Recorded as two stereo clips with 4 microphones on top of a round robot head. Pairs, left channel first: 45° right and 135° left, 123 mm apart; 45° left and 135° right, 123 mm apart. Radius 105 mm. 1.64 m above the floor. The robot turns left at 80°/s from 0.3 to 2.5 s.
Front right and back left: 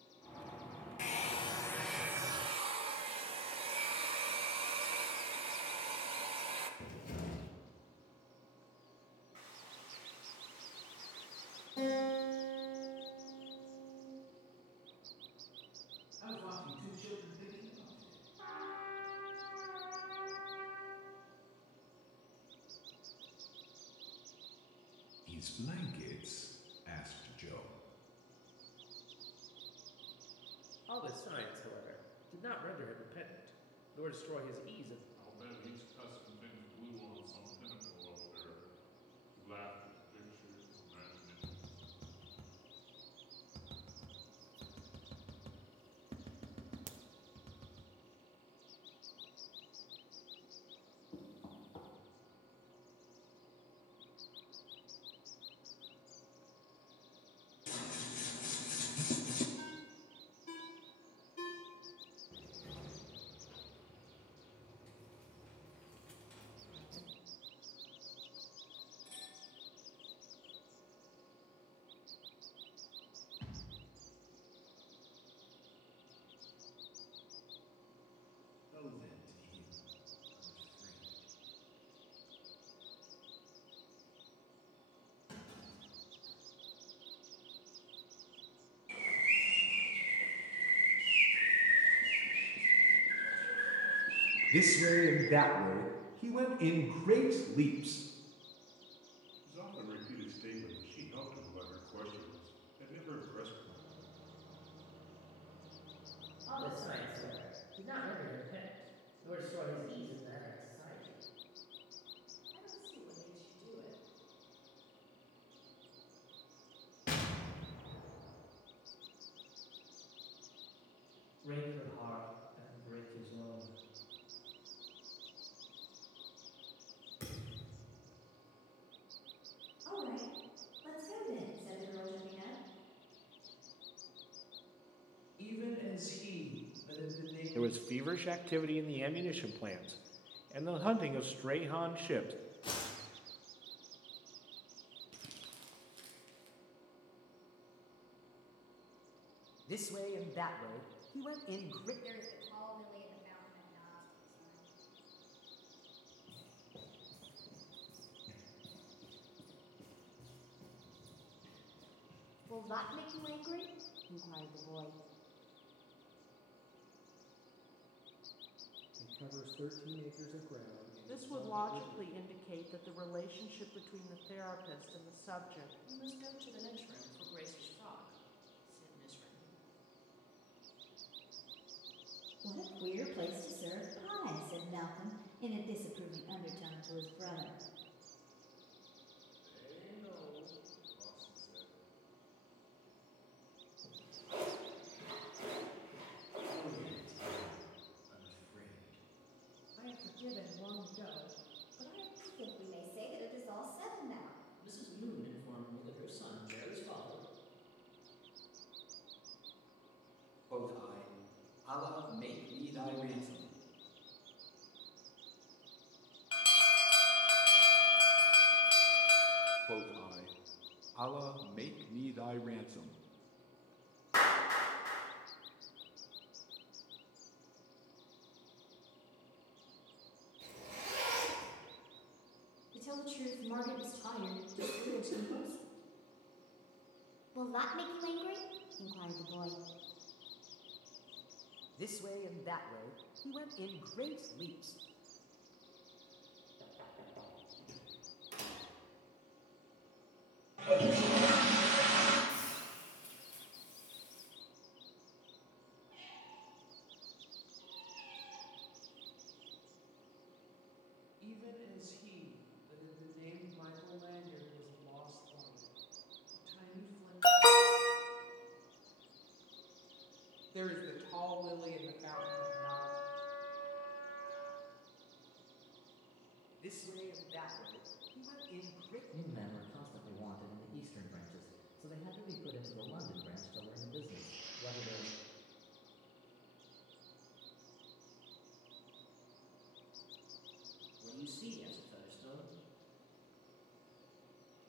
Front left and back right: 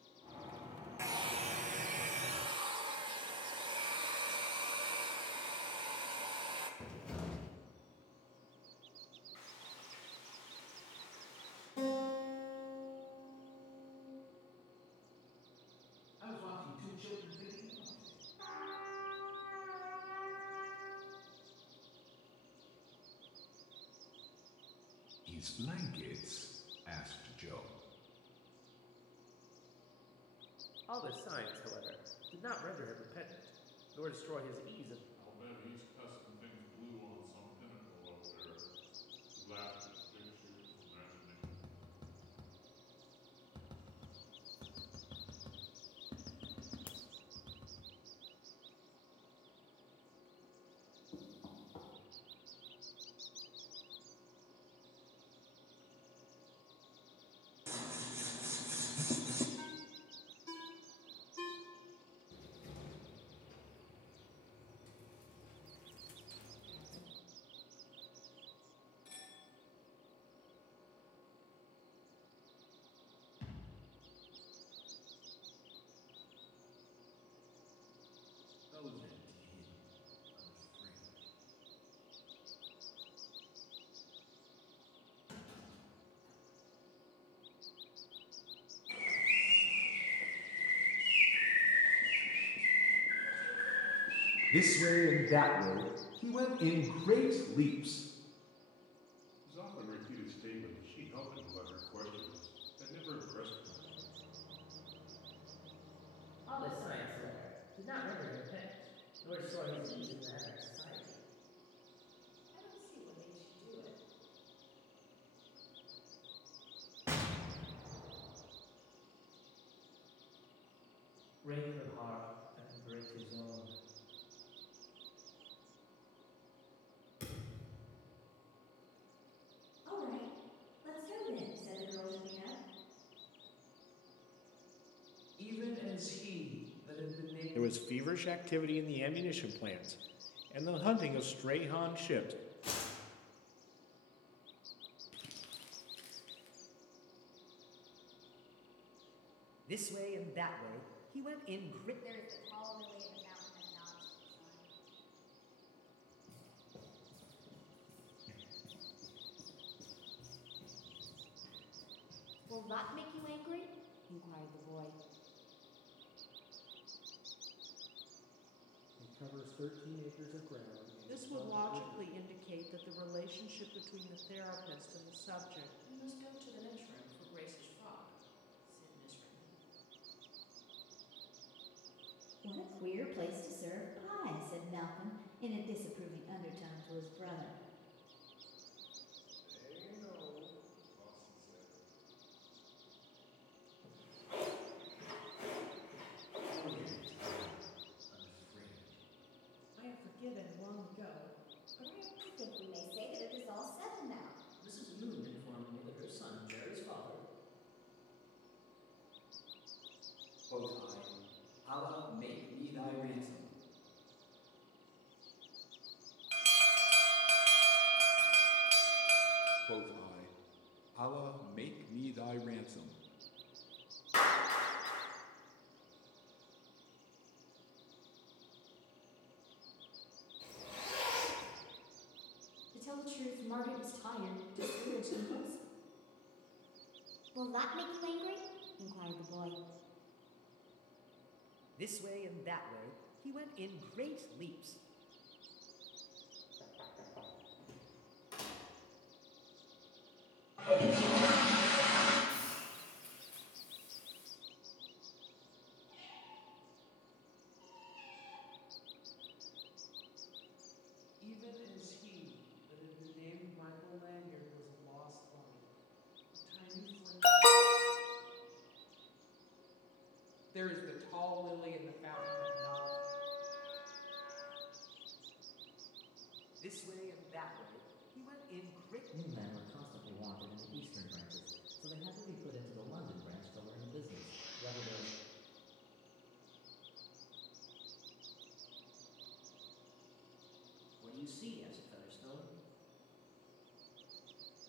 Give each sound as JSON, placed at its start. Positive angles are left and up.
{"t": 1.0, "sound": "a hair dryer", "azimuth_deg": -65, "distance_m": 0.6}
{"t": 6.8, "sound": "a cupboard door", "azimuth_deg": -35, "distance_m": 0.6}
{"t": 9.3, "sound": "frying", "azimuth_deg": 90, "distance_m": 5.0}
{"t": 11.8, "sound": "a guitar", "azimuth_deg": 15, "distance_m": 5.0}
{"t": 16.2, "sound": "a man speaking", "azimuth_deg": 105, "distance_m": 3.5}
{"t": 18.4, "sound": "a trumpet", "azimuth_deg": 75, "distance_m": 2.5}
{"t": 25.3, "sound": "a man speaking", "azimuth_deg": -50, "distance_m": 0.7}
{"t": 30.9, "sound": "a woman speaking", "azimuth_deg": -25, "distance_m": 0.8}
{"t": 35.2, "sound": "a man speaking", "azimuth_deg": 35, "distance_m": 4.0}
{"t": 41.4, "sound": "tapping", "azimuth_deg": 170, "distance_m": 0.6}
{"t": 46.9, "sound": "a crack", "azimuth_deg": 125, "distance_m": 0.6}
{"t": 51.1, "sound": "knocking", "azimuth_deg": 5, "distance_m": 1.2}
{"t": 57.7, "sound": "scissors", "azimuth_deg": -60, "distance_m": 0.8}
{"t": 59.6, "sound": "a ringtone", "azimuth_deg": -20, "distance_m": 2.0}
{"t": 62.3, "sound": "a cupboard door", "azimuth_deg": 35, "distance_m": 0.9}
{"t": 69.0, "sound": "a clink", "azimuth_deg": 25, "distance_m": 5.5}
{"t": 73.4, "sound": "a thud", "azimuth_deg": 25, "distance_m": 2.5}
{"t": 78.7, "sound": "a man speaking", "azimuth_deg": -55, "distance_m": 2.0}
{"t": 85.3, "sound": "a clunk", "azimuth_deg": 5, "distance_m": 3.0}
{"t": 88.9, "sound": "a bird", "azimuth_deg": 110, "distance_m": 1.1}
{"t": 94.5, "sound": "a man speaking", "azimuth_deg": 105, "distance_m": 0.8}
{"t": 99.5, "sound": "a man speaking", "azimuth_deg": 105, "distance_m": 2.5}
{"t": 103.7, "sound": "a microwave", "azimuth_deg": 180, "distance_m": 0.8}
{"t": 106.5, "sound": "a woman speaking", "azimuth_deg": 95, "distance_m": 1.8}
{"t": 112.5, "sound": "a woman speaking", "azimuth_deg": 15, "distance_m": 5.0}
{"t": 117.1, "sound": "an explosion", "azimuth_deg": -60, "distance_m": 0.9}
{"t": 121.4, "sound": "a man speaking", "azimuth_deg": -15, "distance_m": 4.0}
{"t": 127.2, "sound": "a thud", "azimuth_deg": 20, "distance_m": 3.5}
{"t": 129.8, "sound": "a woman speaking", "azimuth_deg": 55, "distance_m": 4.0}
{"t": 135.4, "sound": "a woman speaking", "azimuth_deg": -30, "distance_m": 3.5}
{"t": 137.6, "sound": "a man speaking", "azimuth_deg": 55, "distance_m": 0.6}
{"t": 142.6, "sound": "a whoosh", "azimuth_deg": 5, "distance_m": 0.7}
{"t": 145.1, "sound": "crumpling", "azimuth_deg": 85, "distance_m": 0.8}
{"t": 149.7, "sound": "a man speaking", "azimuth_deg": -115, "distance_m": 0.6}
{"t": 152.0, "sound": "a woman speaking", "azimuth_deg": 115, "distance_m": 3.0}
{"t": 156.1, "sound": "footsteps", "azimuth_deg": -115, "distance_m": 2.0}
{"t": 162.5, "sound": "a woman speaking", "azimuth_deg": 20, "distance_m": 0.8}
{"t": 169.0, "sound": "a man speaking", "azimuth_deg": 175, "distance_m": 0.6}
{"t": 171.1, "sound": "a woman speaking", "azimuth_deg": -125, "distance_m": 0.8}
{"t": 175.9, "sound": "a woman speaking", "azimuth_deg": 45, "distance_m": 2.0}
{"t": 182.4, "sound": "a woman speaking", "azimuth_deg": 180, "distance_m": 0.9}
{"t": 189.4, "sound": "a man speaking", "azimuth_deg": -5, "distance_m": 3.0}
{"t": 193.8, "sound": "a drawer", "azimuth_deg": 90, "distance_m": 2.0}
{"t": 196.5, "sound": "a man speaking", "azimuth_deg": 30, "distance_m": 5.5}
{"t": 199.8, "sound": "a woman speaking", "azimuth_deg": 15, "distance_m": 2.0}
{"t": 202.2, "sound": "a woman speaking", "azimuth_deg": 90, "distance_m": 3.0}
{"t": 204.6, "sound": "a man speaking", "azimuth_deg": -5, "distance_m": 3.5}
{"t": 206.5, "sound": "a finger snap", "azimuth_deg": -155, "distance_m": 1.3}
{"t": 210.5, "sound": "a man speaking", "azimuth_deg": 45, "distance_m": 3.0}
{"t": 216.3, "sound": "an alarm", "azimuth_deg": -100, "distance_m": 0.6}
{"t": 219.7, "sound": "a man speaking", "azimuth_deg": 55, "distance_m": 0.6}
{"t": 224.1, "sound": "a clap", "azimuth_deg": 20, "distance_m": 3.0}
{"t": 230.4, "sound": "a zipper", "azimuth_deg": 100, "distance_m": 2.0}
{"t": 232.7, "sound": "a woman speaking", "azimuth_deg": 0, "distance_m": 2.0}
{"t": 234.6, "sound": "a cough", "azimuth_deg": 95, "distance_m": 1.5}
{"t": 237.3, "sound": "a woman speaking", "azimuth_deg": -95, "distance_m": 0.9}
{"t": 241.8, "sound": "a man speaking", "azimuth_deg": -110, "distance_m": 0.5}
{"t": 246.6, "sound": "knocking", "azimuth_deg": 105, "distance_m": 1.5}
{"t": 250.6, "sound": "a toilet flushing", "azimuth_deg": 120, "distance_m": 0.9}
{"t": 252.3, "sound": "a hiss", "azimuth_deg": -25, "distance_m": 4.0}
{"t": 255.9, "sound": "a squeak", "azimuth_deg": 115, "distance_m": 2.5}
{"t": 261.2, "sound": "a woman speaking", "azimuth_deg": 85, "distance_m": 1.8}
{"t": 267.2, "sound": "an alarm", "azimuth_deg": 10, "distance_m": 1.2}
{"t": 270.5, "sound": "a woman speaking", "azimuth_deg": 85, "distance_m": 1.4}
{"t": 272.1, "sound": "a trumpet", "azimuth_deg": 75, "distance_m": 3.0}
{"t": 276.6, "sound": "a man speaking", "azimuth_deg": -40, "distance_m": 2.0}
{"t": 279.1, "sound": "a man speaking", "azimuth_deg": -90, "distance_m": 1.0}
{"t": 284.1, "sound": "tearing paper", "azimuth_deg": 120, "distance_m": 1.6}
{"t": 291.0, "sound": "a man speaking", "azimuth_deg": 130, "distance_m": 2.0}